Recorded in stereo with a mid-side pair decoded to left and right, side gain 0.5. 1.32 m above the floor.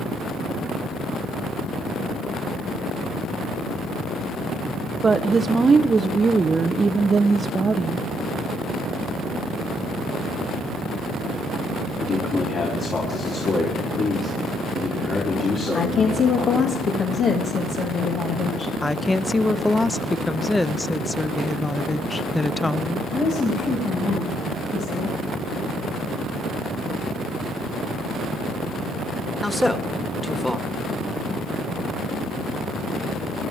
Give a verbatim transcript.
But his mind was wearier even than his body. You can only have as far as this way, please. You can hardly do so. I can't see where philosophy comes in, said Sergei Ivanovich. I can't see where philosophy comes in, said Sergei Ivanovich in a tone. There is some truth in that, he said. How so? Too far.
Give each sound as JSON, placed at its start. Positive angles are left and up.
{"t": 5.0, "sound": "a woman speaking", "azimuth_deg": -30, "distance_m": 0.6}
{"t": 12.0, "sound": "a man speaking", "azimuth_deg": 45, "distance_m": 4.5}
{"t": 15.7, "sound": "a woman speaking", "azimuth_deg": 50, "distance_m": 1.6}
{"t": 18.8, "sound": "a woman speaking", "azimuth_deg": 15, "distance_m": 0.6}
{"t": 23.1, "sound": "a woman speaking", "azimuth_deg": 60, "distance_m": 7.0}
{"t": 29.4, "sound": "a man speaking", "azimuth_deg": 10, "distance_m": 2.0}